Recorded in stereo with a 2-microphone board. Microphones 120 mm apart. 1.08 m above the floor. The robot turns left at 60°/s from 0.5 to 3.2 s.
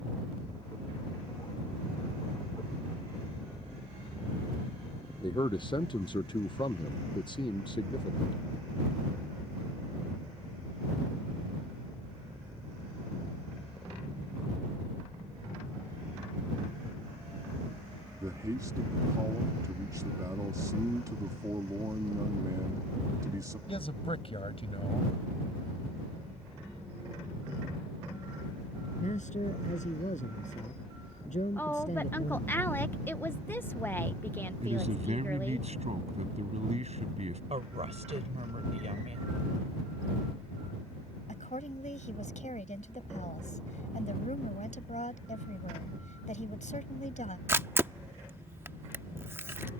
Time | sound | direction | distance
5.2 | a man speaking | 40° left (ahead or behind) | ?
18.2 | a man speaking | 30° right (ahead or behind) | ?
23.7 | a man speaking | 50° left (ahead or behind) | ?
29.0 | a man speaking | 85° left | ?
31.6 | a woman speaking | 15° left (ahead or behind) | ?
34.6 | a man speaking | 65° right (ahead or behind) | ?
37.5 | a woman speaking | 65° right (ahead or behind) | ?
41.3 | a woman speaking | 85° left | ?
47.5 | a camera shutter | 20° right (ahead or behind) | ?